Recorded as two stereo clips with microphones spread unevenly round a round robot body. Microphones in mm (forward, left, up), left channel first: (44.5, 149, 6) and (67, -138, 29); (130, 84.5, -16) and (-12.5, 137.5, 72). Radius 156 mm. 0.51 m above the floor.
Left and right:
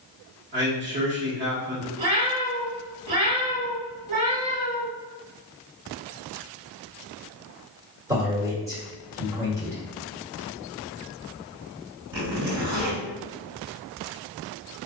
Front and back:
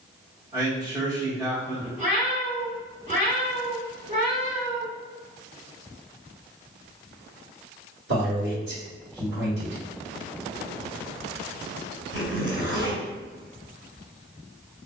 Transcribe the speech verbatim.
I am sure she happened. Follow it, he pointed.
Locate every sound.
0.5 s a man speaking: 100° right, 1.2 m
2.0 s a cat meowing: 120° right, 1.6 m
8.1 s a man speaking: 165° right, 1.2 m
12.1 s a zipper: 120° right, 1.7 m